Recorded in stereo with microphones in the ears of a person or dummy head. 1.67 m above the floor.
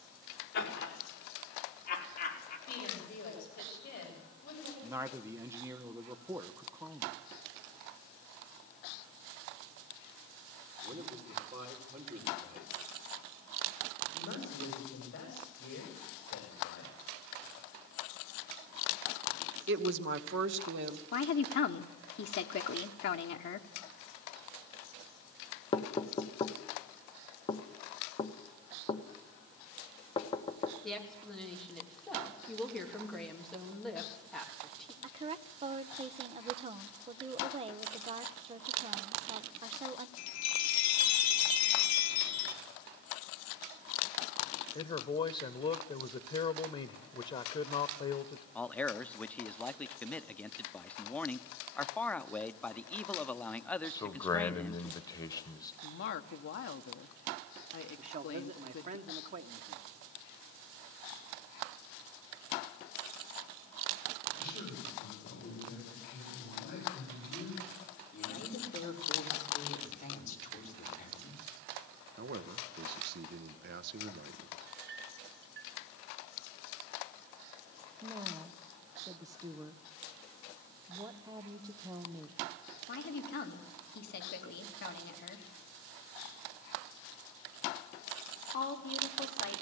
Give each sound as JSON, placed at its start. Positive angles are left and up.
{"t": 0.5, "sound": "laughter", "side_deg": 65, "distance_m": 5.5}
{"t": 2.7, "sound": "a woman speaking", "side_deg": 55, "distance_m": 7.0}
{"t": 4.8, "sound": "a man speaking", "side_deg": -20, "distance_m": 1.1}
{"t": 10.8, "sound": "a man speaking", "side_deg": -45, "distance_m": 3.5}
{"t": 14.1, "sound": "a man speaking", "side_deg": 70, "distance_m": 6.0}
{"t": 19.7, "sound": "a woman speaking", "side_deg": -75, "distance_m": 1.3}
{"t": 21.1, "sound": "a woman speaking", "side_deg": 65, "distance_m": 0.9}
{"t": 25.7, "sound": "knocking", "side_deg": 30, "distance_m": 1.5}
{"t": 30.8, "sound": "a woman speaking", "side_deg": 0, "distance_m": 2.5}
{"t": 35.0, "sound": "a woman speaking", "side_deg": -40, "distance_m": 0.6}
{"t": 40.2, "sound": "a chime", "side_deg": 50, "distance_m": 1.8}
{"t": 44.8, "sound": "a man speaking", "side_deg": 35, "distance_m": 0.8}
{"t": 48.5, "sound": "a man speaking", "side_deg": 10, "distance_m": 0.6}
{"t": 53.9, "sound": "a man speaking", "side_deg": 25, "distance_m": 0.9}
{"t": 55.8, "sound": "a woman speaking", "side_deg": 75, "distance_m": 1.1}
{"t": 58.0, "sound": "a man speaking", "side_deg": -40, "distance_m": 1.0}
{"t": 64.3, "sound": "a man speaking", "side_deg": 50, "distance_m": 8.5}
{"t": 68.1, "sound": "a man speaking", "side_deg": 45, "distance_m": 5.5}
{"t": 72.2, "sound": "a man speaking", "side_deg": -65, "distance_m": 1.0}
{"t": 74.7, "sound": "a clink", "side_deg": -70, "distance_m": 2.5}
{"t": 78.0, "sound": "a woman speaking", "side_deg": -25, "distance_m": 1.1}
{"t": 82.9, "sound": "a woman speaking", "side_deg": 60, "distance_m": 3.0}
{"t": 88.5, "sound": "a woman speaking", "side_deg": 55, "distance_m": 4.5}